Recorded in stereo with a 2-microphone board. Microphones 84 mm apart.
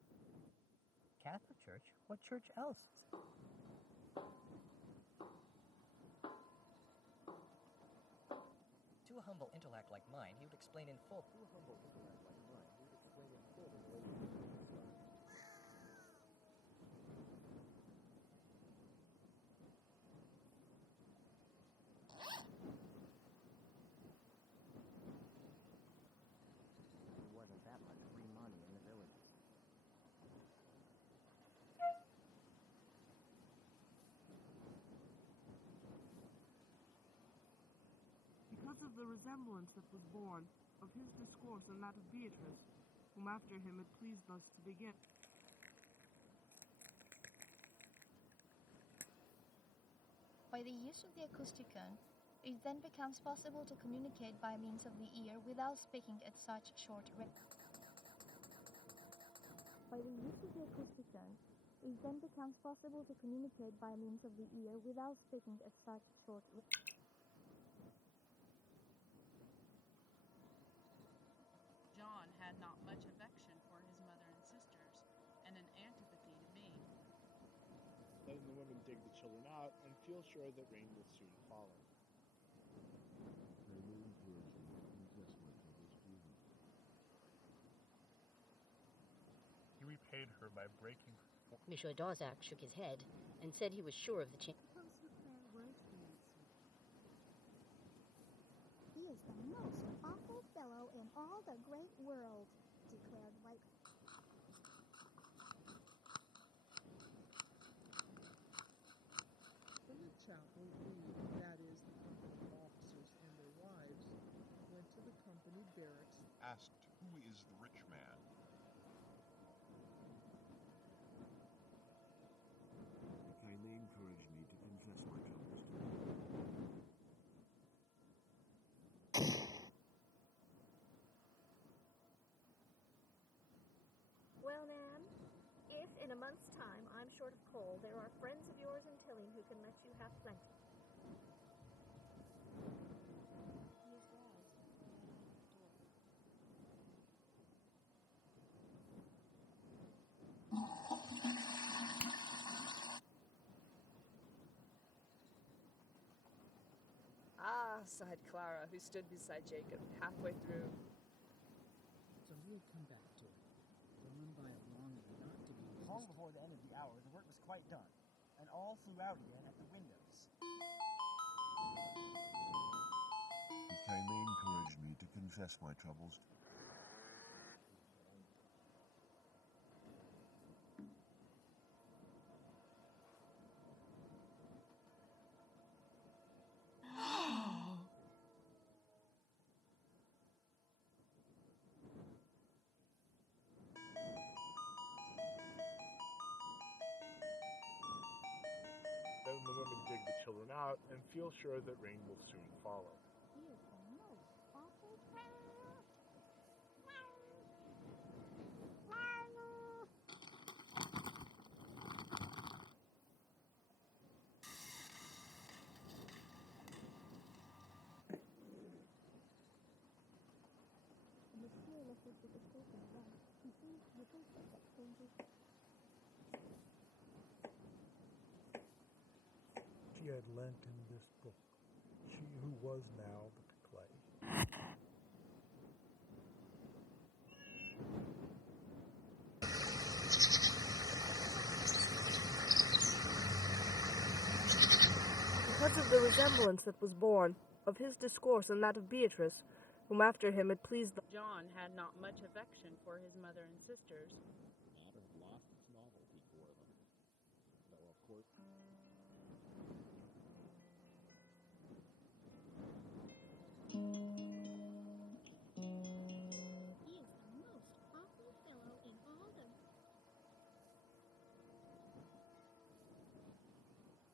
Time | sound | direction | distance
1.2 | a man speaking | 30° right (ahead or behind) | ?
3.1 | a snare drum | 75° left (ahead or behind) | ?
9.1 | a man speaking | centre (ahead or behind) | ?
11.3 | a man speaking | 25° left (ahead or behind) | ?
15.3 | a baby crying | 50° right (ahead or behind) | ?
22.1 | a zipper | 70° right (ahead or behind) | ?
27.2 | a man speaking | 20° right (ahead or behind) | ?
31.8 | a flute | 25° left (ahead or behind) | ?
38.5 | a woman speaking | 20° left (ahead or behind) | ?
45.0 | crushing | 25° right (ahead or behind) | ?
50.5 | a woman speaking | 10° left (ahead or behind) | ?
57.4 | a camera shutter | 80° right | ?
59.9 | a woman speaking | 25° left (ahead or behind) | ?
66.7 | dripping | 20° left (ahead or behind) | ?
71.9 | a woman speaking | 10° left (ahead or behind) | ?
78.3 | a man speaking | 10° right (ahead or behind) | ?
83.5 | a man speaking | 70° left (ahead or behind) | ?
89.8 | a man speaking | 25° left (ahead or behind) | ?
91.7 | a woman speaking | 10° right (ahead or behind) | ?
94.6 | a woman speaking | 35° right (ahead or behind) | ?
99.0 | a woman speaking | 40° left (ahead or behind) | ?
103.8 | scissors | 65° left (ahead or behind) | ?
109.9 | a woman speaking | 55° right (ahead or behind) | ?
116.4 | a man speaking | 10° right (ahead or behind) | ?
123.2 | a man speaking | 30° left (ahead or behind) | ?
129.1 | an explosion | 50° right (ahead or behind) | ?
134.4 | a woman speaking | 30° left (ahead or behind) | ?
139.9 | an explosion | 35° left (ahead or behind) | ?
143.8 | a woman speaking | 65° right (ahead or behind) | ?
150.5 | a toilet flushing | 65° left (ahead or behind) | ?
152.0 | a finger snap | 20° right (ahead or behind) | ?
157.4 | a woman speaking | 5° right (ahead or behind) | ?
162.2 | a man speaking | 65° right (ahead or behind) | ?
165.8 | a man speaking | 50° left (ahead or behind) | ?
170.4 | a ringtone | 65° left (ahead or behind) | ?
173.7 | a man speaking | 40° right (ahead or behind) | ?
176.3 | a blender | 20° left (ahead or behind) | ?
177.7 | a man speaking | 65° left (ahead or behind) | ?
180.8 | knocking | centre (ahead or behind) | ?
186.8 | a gasp | 10° left (ahead or behind) | ?
193.8 | a ringtone | 35° left (ahead or behind) | ?
199.2 | a man speaking | 15° left (ahead or behind) | ?
203.3 | a woman speaking | 5° right (ahead or behind) | ?
205.1 | a cat meowing | 10° right (ahead or behind) | ?
210.1 | crumpling | 65° left (ahead or behind) | ?
214.4 | sawing | centre (ahead or behind) | ?
218.1 | a sliding door | 35° right (ahead or behind) | ?
221.3 | a woman speaking | 35° left (ahead or behind) | ?
225.2 | chopping | 30° left (ahead or behind) | ?
229.9 | a man speaking | 35° left (ahead or behind) | ?
234.2 | a whoosh | 20° right (ahead or behind) | ?
237.3 | a cat meowing | 20° right (ahead or behind) | ?
239.4 | a bird | 50° right (ahead or behind) | ?
245.5 | a woman speaking | 25° left (ahead or behind) | ?
251.1 | a woman speaking | 15° right (ahead or behind) | ?
254.7 | a man speaking | 75° right (ahead or behind) | ?
258.3 | a guitar | 20° right (ahead or behind) | ?
263.7 | a guitar | 75° left (ahead or behind) | ?
266.9 | a woman speaking | 75° left (ahead or behind) | ?